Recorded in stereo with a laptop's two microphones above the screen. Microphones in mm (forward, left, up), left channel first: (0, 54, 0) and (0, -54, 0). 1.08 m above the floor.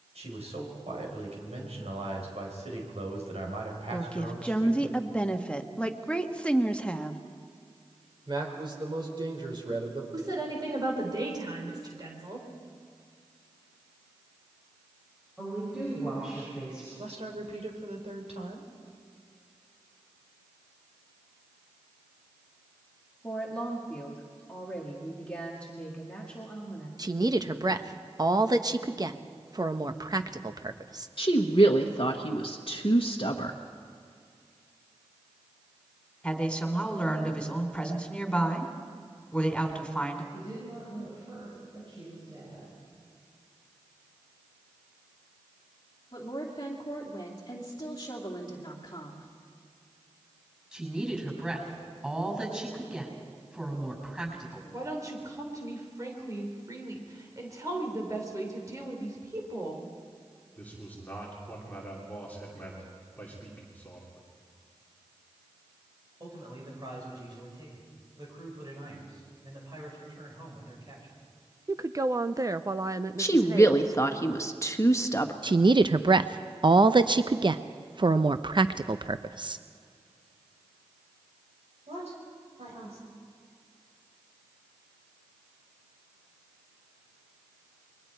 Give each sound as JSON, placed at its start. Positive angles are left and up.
{"t": 0.1, "sound": "a man speaking", "side_deg": -75, "distance_m": 4.5}
{"t": 3.9, "sound": "a woman speaking", "side_deg": 10, "distance_m": 1.4}
{"t": 8.3, "sound": "a man speaking", "side_deg": -45, "distance_m": 5.0}
{"t": 10.1, "sound": "a woman speaking", "side_deg": -40, "distance_m": 3.5}
{"t": 15.4, "sound": "a woman speaking", "side_deg": -10, "distance_m": 5.5}
{"t": 17.0, "sound": "a woman speaking", "side_deg": -75, "distance_m": 4.0}
{"t": 23.2, "sound": "a woman speaking", "side_deg": 10, "distance_m": 1.8}
{"t": 27.0, "sound": "a woman speaking", "side_deg": -35, "distance_m": 1.2}
{"t": 31.2, "sound": "a woman speaking", "side_deg": 50, "distance_m": 1.2}
{"t": 36.2, "sound": "a woman speaking", "side_deg": 5, "distance_m": 3.5}
{"t": 40.3, "sound": "a woman speaking", "side_deg": -45, "distance_m": 7.0}
{"t": 46.1, "sound": "a woman speaking", "side_deg": 40, "distance_m": 2.5}
{"t": 50.7, "sound": "a woman speaking", "side_deg": -10, "distance_m": 6.5}
{"t": 54.7, "sound": "a woman speaking", "side_deg": -30, "distance_m": 3.0}
{"t": 60.6, "sound": "a man speaking", "side_deg": 15, "distance_m": 2.5}
{"t": 66.2, "sound": "a man speaking", "side_deg": -40, "distance_m": 5.5}
{"t": 71.7, "sound": "a woman speaking", "side_deg": -30, "distance_m": 0.6}
{"t": 73.2, "sound": "a woman speaking", "side_deg": 25, "distance_m": 1.5}
{"t": 75.4, "sound": "a woman speaking", "side_deg": -45, "distance_m": 0.6}
{"t": 81.9, "sound": "a woman speaking", "side_deg": -85, "distance_m": 6.0}